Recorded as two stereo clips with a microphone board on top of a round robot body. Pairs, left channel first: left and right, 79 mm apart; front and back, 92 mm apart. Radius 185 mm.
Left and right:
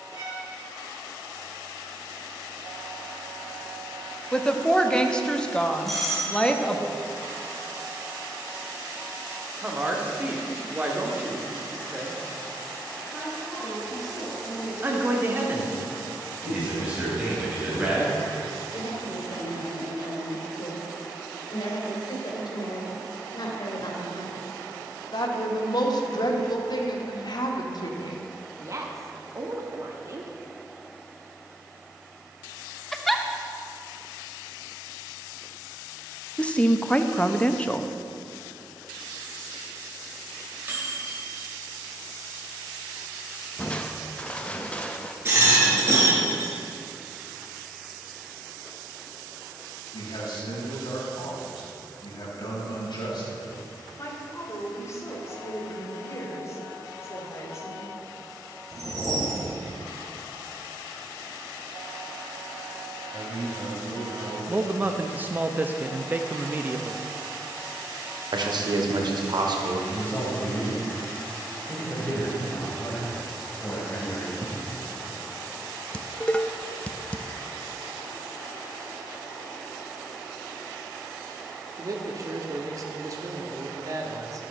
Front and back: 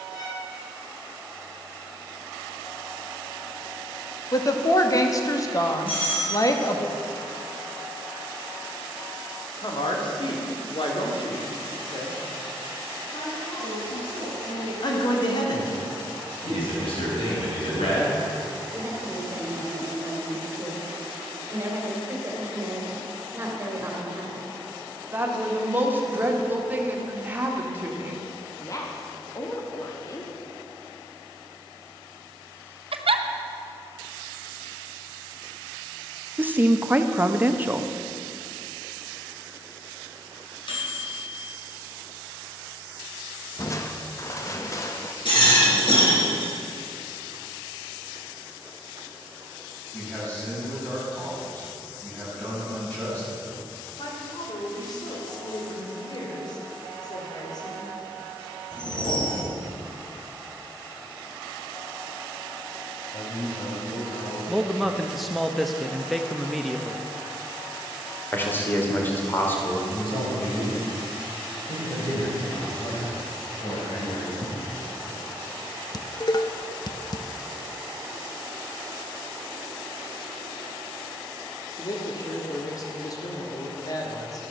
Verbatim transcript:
With the four gangsters gone, life aboard. Come, Art, speak. Why don't you? I'm going to heaven. Is Mister Damon Conrad? That was the most dreadful thing that could happen to me. Yes, or poorly. This seemed quite providential. We have sinned with our fathers. We have done unjustly. My father will be so old in years, said Benson. Mold them up into small biscuit and bake them immediately. I shall see as much as possible of the result immediately. Think of a dinner table for that, or a regular meal. Today pictures were mixed indiscriminately with bad ones.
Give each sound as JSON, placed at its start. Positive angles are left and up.
{"t": 0.1, "sound": "a violin", "azimuth_deg": -45, "distance_m": 4.5}
{"t": 4.3, "sound": "a woman speaking", "azimuth_deg": 15, "distance_m": 1.4}
{"t": 5.9, "sound": "a doorbell", "azimuth_deg": 0, "distance_m": 4.5}
{"t": 9.6, "sound": "a woman speaking", "azimuth_deg": -20, "distance_m": 2.5}
{"t": 13.1, "sound": "a woman speaking", "azimuth_deg": 0, "distance_m": 5.5}
{"t": 14.8, "sound": "a man speaking", "azimuth_deg": -30, "distance_m": 2.5}
{"t": 16.4, "sound": "a man speaking", "azimuth_deg": -20, "distance_m": 4.5}
{"t": 18.7, "sound": "a woman speaking", "azimuth_deg": 115, "distance_m": 3.0}
{"t": 25.1, "sound": "a woman speaking", "azimuth_deg": 110, "distance_m": 1.9}
{"t": 28.6, "sound": "a woman speaking", "azimuth_deg": -50, "distance_m": 1.6}
{"t": 32.9, "sound": "a giggle", "azimuth_deg": 175, "distance_m": 0.9}
{"t": 36.4, "sound": "a woman speaking", "azimuth_deg": 145, "distance_m": 0.9}
{"t": 40.7, "sound": "a microwave", "azimuth_deg": -25, "distance_m": 3.0}
{"t": 43.6, "sound": "crushing", "azimuth_deg": 25, "distance_m": 1.1}
{"t": 45.2, "sound": "a rattle", "azimuth_deg": -30, "distance_m": 4.0}
{"t": 49.9, "sound": "a man speaking", "azimuth_deg": 65, "distance_m": 4.5}
{"t": 54.0, "sound": "a woman speaking", "azimuth_deg": 40, "distance_m": 3.0}
{"t": 58.7, "sound": "a whoosh", "azimuth_deg": -40, "distance_m": 2.5}
{"t": 63.1, "sound": "a man speaking", "azimuth_deg": -35, "distance_m": 3.5}
{"t": 64.5, "sound": "a man speaking", "azimuth_deg": -90, "distance_m": 1.0}
{"t": 68.3, "sound": "a man speaking", "azimuth_deg": -70, "distance_m": 2.0}
{"t": 69.9, "sound": "a man speaking", "azimuth_deg": 25, "distance_m": 4.0}
{"t": 74.4, "sound": "footsteps", "azimuth_deg": 40, "distance_m": 1.0}
{"t": 75.9, "sound": "dishes clattering", "azimuth_deg": 20, "distance_m": 0.6}
{"t": 81.8, "sound": "a man speaking", "azimuth_deg": -50, "distance_m": 1.5}